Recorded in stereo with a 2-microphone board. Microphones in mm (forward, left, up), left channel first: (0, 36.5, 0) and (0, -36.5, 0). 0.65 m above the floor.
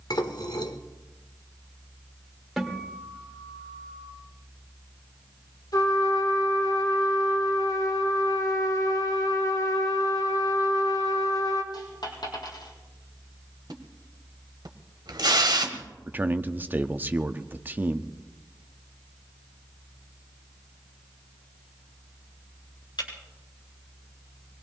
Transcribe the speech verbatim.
Returning to the stables, he ordered the team.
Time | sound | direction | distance
0.1 | dishes clattering | 70° left (ahead or behind) | 1.2 m
2.6 | a guitar | centre (ahead or behind) | 2.5 m
5.7 | a trumpet | 70° left (ahead or behind) | 3 m
11.7 | a dropped coin | 80° left | 4 m
13.7 | a splash | 75° right (ahead or behind) | 1.4 m
16.1 | a man speaking | 25° right (ahead or behind) | 0.7 m
23.0 | breaking glass | 80° left | 5.5 m